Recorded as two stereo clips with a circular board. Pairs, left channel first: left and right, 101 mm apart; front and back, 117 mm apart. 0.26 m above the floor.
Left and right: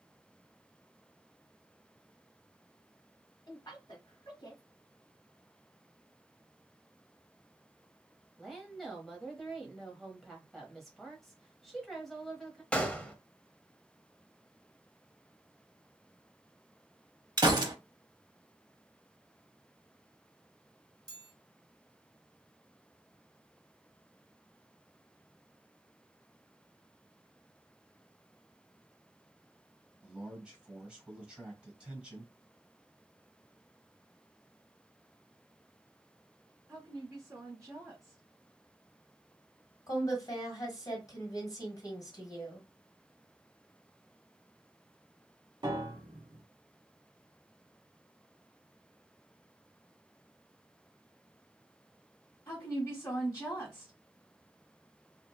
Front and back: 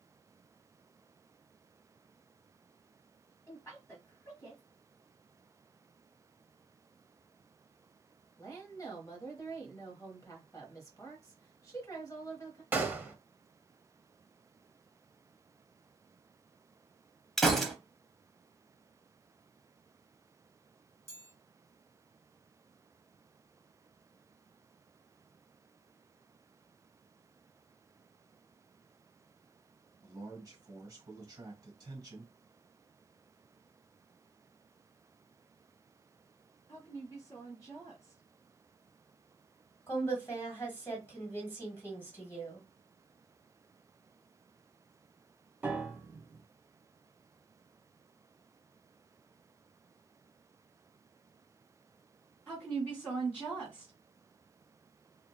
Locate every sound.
3.5 s a woman speaking: 70° left, 1.4 m
8.4 s a woman speaking: 5° left, 1.0 m
12.7 s a gunshot: 140° left, 0.5 m
17.4 s a gunshot: 85° right, 0.7 m
21.1 s a chime: 65° right, 1.7 m
30.0 s a man speaking: 160° right, 1.1 m
36.7 s a woman speaking: 45° right, 1.3 m
39.9 s a woman speaking: 65° left, 1.8 m
45.6 s a piano: 110° right, 0.7 m
52.5 s a woman speaking: 65° left, 1.5 m